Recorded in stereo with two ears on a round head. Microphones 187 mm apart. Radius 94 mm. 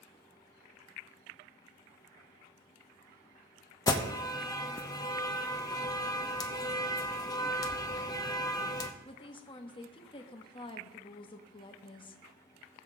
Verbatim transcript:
With these forms, they think they comply with the rules of politeness.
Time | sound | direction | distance
3.9 | an alarm | 20° left (ahead or behind) | 0.8 m
9.1 | a woman speaking | 25° left (ahead or behind) | 0.8 m